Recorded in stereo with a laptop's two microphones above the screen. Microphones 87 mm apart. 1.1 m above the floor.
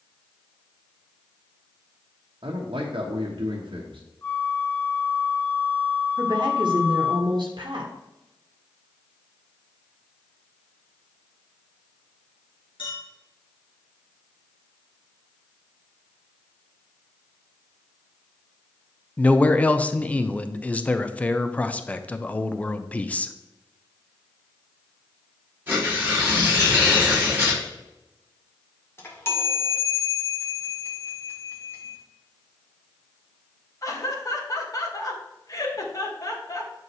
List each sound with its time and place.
2.4 s a man speaking: 80° right, 1.0 m
4.2 s a flute: 25° left (ahead or behind), 0.9 m
6.2 s a woman speaking: 65° right (ahead or behind), 1.1 m
12.8 s a clink: 85° left, 2 m
19.2 s a man speaking: 15° left (ahead or behind), 0.5 m
25.7 s tearing paper: 25° right (ahead or behind), 2.5 m
29.0 s a chime: 30° left (ahead or behind), 2.0 m
33.8 s laughter: 45° left (ahead or behind), 1.7 m